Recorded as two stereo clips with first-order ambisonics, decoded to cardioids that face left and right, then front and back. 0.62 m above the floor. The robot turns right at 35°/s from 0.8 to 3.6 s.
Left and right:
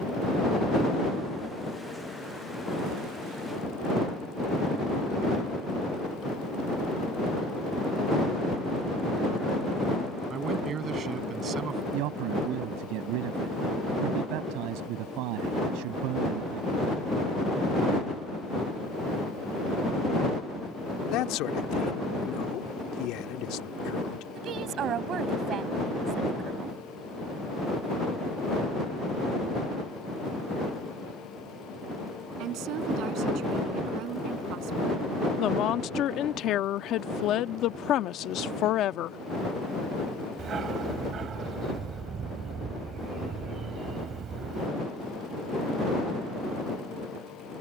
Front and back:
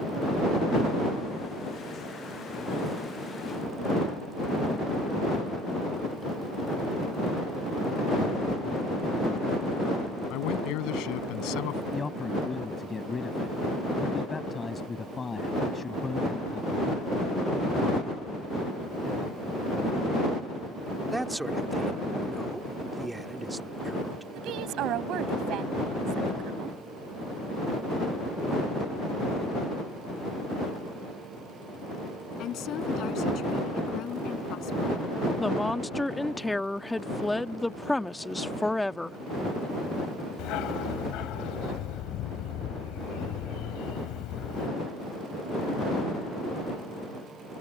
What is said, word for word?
I went near the ship and semaphore. The opera will, to get rid of it, be baptized with a fire that should burn. That sort of thing. No, he added, isn't correct. These are a worthy family, said the colonel. And so the Darcy tree had grown and prospered. The monster in terror had fled the premises forever.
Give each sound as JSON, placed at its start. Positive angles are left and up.
{"t": 10.3, "sound": "a man speaking", "azimuth_deg": -30}
{"t": 11.9, "sound": "a man speaking", "azimuth_deg": -75}
{"t": 21.1, "sound": "a man speaking", "azimuth_deg": 100}
{"t": 24.3, "sound": "a woman speaking", "azimuth_deg": -140}
{"t": 32.4, "sound": "a woman speaking", "azimuth_deg": -50}
{"t": 35.4, "sound": "a woman speaking", "azimuth_deg": 85}
{"t": 40.4, "sound": "a dog barking", "azimuth_deg": -30}